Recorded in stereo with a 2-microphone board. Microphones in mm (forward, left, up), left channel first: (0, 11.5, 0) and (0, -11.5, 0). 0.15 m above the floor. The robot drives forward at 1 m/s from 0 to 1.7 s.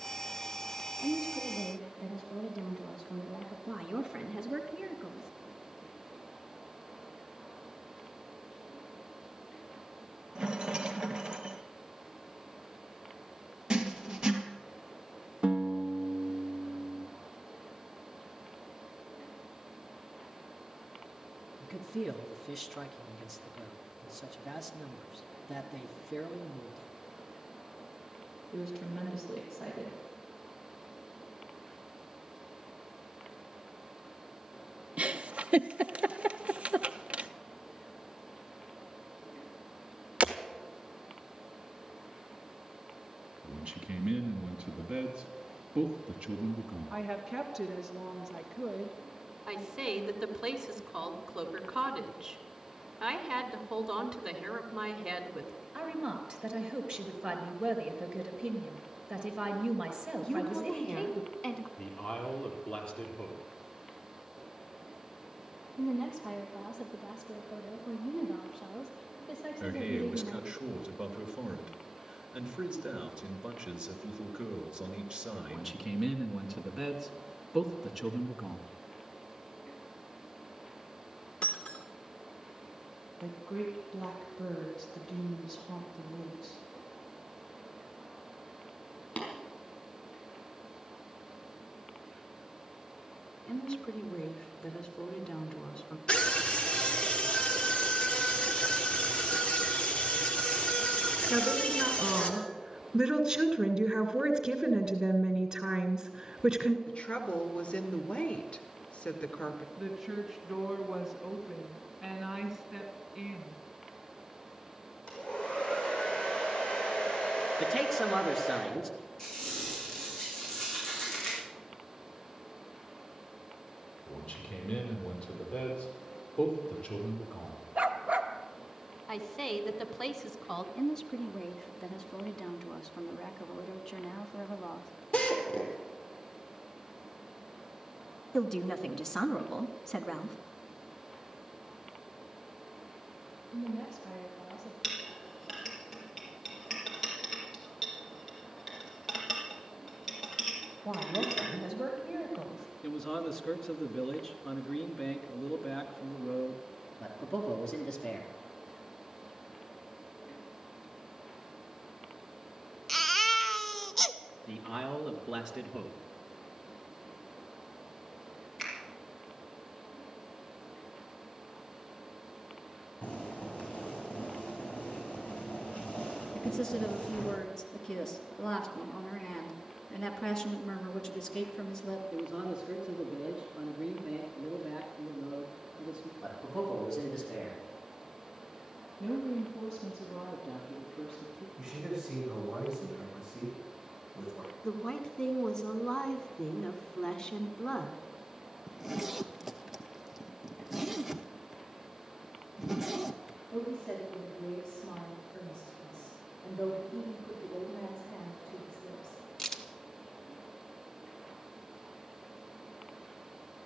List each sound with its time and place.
1.0 s a woman speaking: 5° right (ahead or behind), 4.5 m
3.7 s a woman speaking: 35° right (ahead or behind), 2.5 m
10.3 s a rattle: 40° right (ahead or behind), 1.4 m
13.7 s writing: 35° right (ahead or behind), 2.5 m
15.4 s a guitar: 50° right (ahead or behind), 1.4 m
21.6 s a man speaking: 5° right (ahead or behind), 1.4 m
28.5 s a woman speaking: 5° right (ahead or behind), 6 m
35.0 s a giggle: 60° right (ahead or behind), 0.7 m
40.2 s breaking glass: 80° right, 1.5 m
43.4 s a man speaking: 60° right (ahead or behind), 2 m
46.9 s a woman speaking: 25° right (ahead or behind), 2.5 m
49.5 s a woman speaking: 30° right (ahead or behind), 1.6 m
55.7 s a woman speaking: 45° right (ahead or behind), 3 m
60.2 s a woman speaking: 25° left (ahead or behind), 1.6 m
61.8 s a man speaking: 35° left (ahead or behind), 3.5 m
65.8 s a woman speaking: 15° right (ahead or behind), 5.5 m
69.6 s a man speaking: 45° right (ahead or behind), 2.5 m
75.5 s a man speaking: 10° right (ahead or behind), 1.6 m
81.4 s breaking glass: 50° left (ahead or behind), 2.5 m
83.2 s a woman speaking: 5° right (ahead or behind), 6 m
89.2 s tapping: 55° left (ahead or behind), 5 m
93.5 s a woman speaking: 35° left (ahead or behind), 1.5 m
96.1 s a scream: 40° left (ahead or behind), 3 m
101.3 s a woman speaking: 20° right (ahead or behind), 1.9 m
106.9 s a woman speaking: 45° left (ahead or behind), 1.9 m
109.8 s a woman speaking: 20° right (ahead or behind), 2.0 m
115.1 s a hair dryer: 45° left (ahead or behind), 6 m
117.6 s a man speaking: centre (ahead or behind), 2.5 m
119.2 s a squeak: 20° left (ahead or behind), 8 m
124.1 s a man speaking: 40° left (ahead or behind), 5 m
127.8 s a dog barking: 70° right (ahead or behind), 1.5 m
129.1 s a woman speaking: 10° left (ahead or behind), 1.1 m
130.8 s a woman speaking: 15° left (ahead or behind), 1.1 m
135.1 s a drill: 40° left (ahead or behind), 4 m
138.3 s a woman speaking: 15° left (ahead or behind), 1.4 m
143.5 s a woman speaking: centre (ahead or behind), 7.5 m
144.8 s a clink: 5° right (ahead or behind), 4 m
150.8 s a woman speaking: 35° right (ahead or behind), 5.5 m
152.8 s a man speaking: 15° left (ahead or behind), 1.8 m
157.0 s a man speaking: 25° left (ahead or behind), 3 m
162.9 s a baby crying: 5° left (ahead or behind), 0.6 m
164.5 s a man speaking: 25° right (ahead or behind), 2.5 m
168.6 s a finger snap: 5° right (ahead or behind), 5 m
173.0 s boiling: 55° left (ahead or behind), 7.5 m
176.3 s a woman speaking: 15° left (ahead or behind), 2.5 m
182.1 s a man speaking: 35° right (ahead or behind), 2.5 m
186.2 s a man speaking: 10° left (ahead or behind), 8.5 m
189.0 s a woman speaking: 15° left (ahead or behind), 4 m
191.6 s a man speaking: 30° right (ahead or behind), 9.5 m
194.6 s a woman speaking: 30° left (ahead or behind), 1.3 m
198.7 s a zipper: 15° right (ahead or behind), 1.0 m
203.5 s a woman speaking: 25° left (ahead or behind), 9.5 m
209.4 s a crack: 15° left (ahead or behind), 1.6 m